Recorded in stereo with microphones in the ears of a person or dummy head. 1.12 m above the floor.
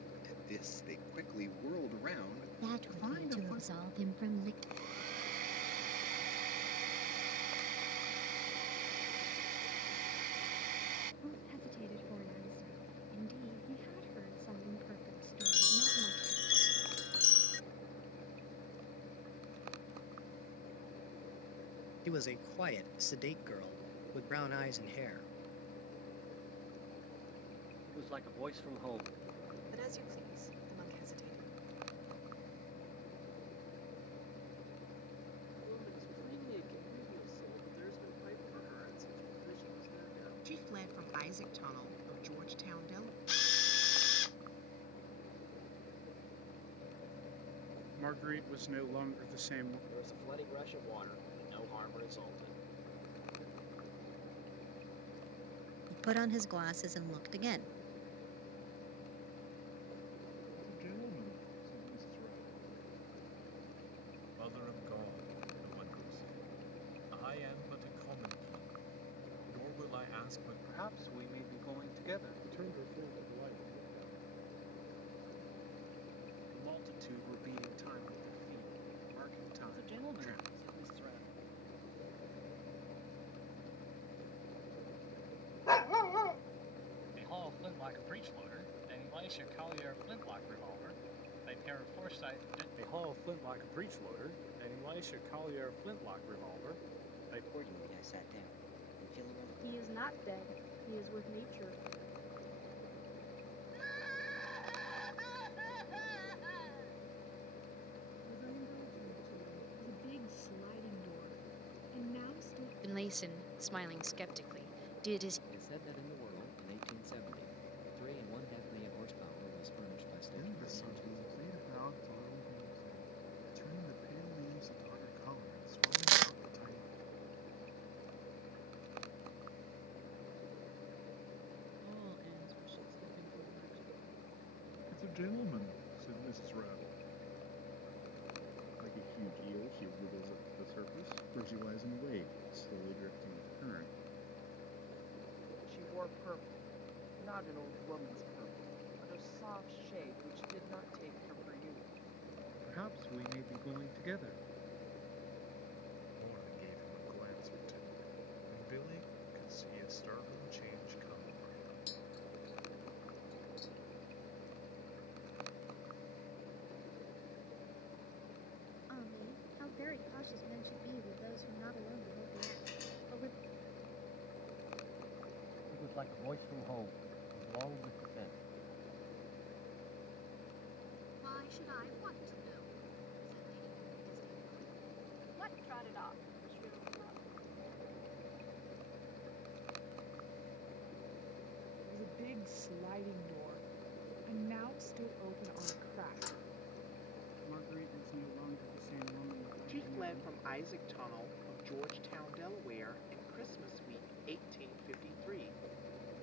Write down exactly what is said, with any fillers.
At this, they quickly whirled around. That would need to absolve him from liquid. Ruth hesitated for an answer. Indeed, he had heard some imperfect stories, not much. She was a quiet, sedate girl with brown eyes and hair. It was like a voice from home. But as you please, the monk hesitated. The woman is plainly a convivial soul, but there's no pipe for her, and such a position was there now. She fled from Isaac Tunnel of Georgetown, Delaware. Marguerite was no longer the same. There was a flooding rush of water, and no harm resulted. He put on his glasses and looked again. Gentlemen, said Missus Wright. Mother of God, the wonder said, I am but a common king, nor will I ask but perhaps we may be going together. He turned her full to the light and looked out. The multitude were beating time with their feet, marking time. The gentleman, said Missus Wright. A Hall flintlock breech loader, an Elisha Collier flintlock revolver, a pair of Forsyth... A Hall flintlock breech loader, an Elisha Collier flintlock revolver, a Accordingly, I sat down. I'm feeling rather dead. He is not dead. He is with nature. The big sliding door, and now stood... Finlayson, smiling skeptically, did his... It said that in the world, in eighteen seventy, three and one half million horsepower was furnished by station engines. Played about the little hand plane, turning the pale leaves a darker color and swelling out the tiny... All ends were shit stepping forward. It's a gentleman, said Missus Rattle. Like a huge eel, she wriggles up to the surface, where she lies in wait, slowly drifting with the current. She wore purple, not an old woman's purple, but a soft shade which did not take from her youth. Perhaps we may be going together. Warren gave him a glance or two, and Billy could see a startling change come over him. Oh me, how very cautious men should be with those who not alone behold the act, but with... It was like a voice from home, along with the fence. Why should I want to know? Said Lady Moon disdainfully. What trotted off? Shrilled Fluff. There was a big sliding door, and now it stood open on a crack. Marguerite was no longer the same woman. She fled from Isaac Tunnel of Georgetown, Delaware in Christmas week eighteen fifty-three.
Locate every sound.
0.2 s a man speaking: 50° left (ahead or behind); by 3.6 s 75° left (ahead or behind)
2.6 s a woman speaking: 50° right (ahead or behind)
4.6 s a hair dryer: 40° right (ahead or behind)
11.2 s a woman speaking: 10° left (ahead or behind)
15.4 s a chime: 50° left (ahead or behind)
22.1 s a man speaking: 65° left (ahead or behind)
27.9 s a man speaking: 10° right (ahead or behind)
29.7 s a woman speaking: 70° right (ahead or behind)
35.6 s a woman speaking: 70° left (ahead or behind)
40.5 s a woman speaking: 45° right (ahead or behind)
43.3 s a drill: 75° left (ahead or behind)
48.0 s a man speaking: 60° right (ahead or behind)
49.9 s a man speaking: 25° left (ahead or behind)
55.9 s a woman speaking: 50° right (ahead or behind)
60.6 s a man speaking: 55° left (ahead or behind)
64.4 s a man speaking: 80° right
70.7 s a man speaking: 10° left (ahead or behind)
72.4 s a man speaking: 55° right (ahead or behind)
76.5 s a man speaking: 85° right
79.7 s a man speaking: 35° right (ahead or behind)
85.7 s a dog barking: 15° left (ahead or behind)
87.2 s a man speaking: centre (ahead or behind)
92.8 s a man speaking: 15° right (ahead or behind)
97.5 s a man speaking: 40° left (ahead or behind)
99.6 s a woman speaking: 15° left (ahead or behind)
103.7 s crying: 5° right (ahead or behind)
108.3 s a woman speaking: 70° left (ahead or behind)
109.7 s a woman speaking: 45° left (ahead or behind)
112.8 s a woman speaking: 5° left (ahead or behind)
115.5 s a man speaking: 25° left (ahead or behind)
120.4 s a man speaking: 75° left (ahead or behind)
125.8 s a crack: 65° right (ahead or behind)
131.8 s a woman speaking: 55° right (ahead or behind)
134.9 s a man speaking: 60° left (ahead or behind)
138.8 s a man speaking: 60° left (ahead or behind)
145.7 s a woman speaking: 5° right (ahead or behind)
152.6 s a man speaking: 5° left (ahead or behind)
156.2 s a man speaking: 80° left
161.9 s tapping: 65° left (ahead or behind)
168.9 s a woman speaking: 20° left (ahead or behind)
172.3 s a rattle: 85° left
175.7 s a man speaking: 15° left (ahead or behind)
181.2 s a woman speaking: 85° left
185.4 s a woman speaking: 5° left (ahead or behind)
191.9 s a woman speaking: 45° right (ahead or behind)
195.4 s a cupboard door: 85° left
197.4 s a man speaking: 55° left (ahead or behind)
199.7 s a woman speaking: 10° left (ahead or behind)
204.9 s footsteps: 35° left (ahead or behind)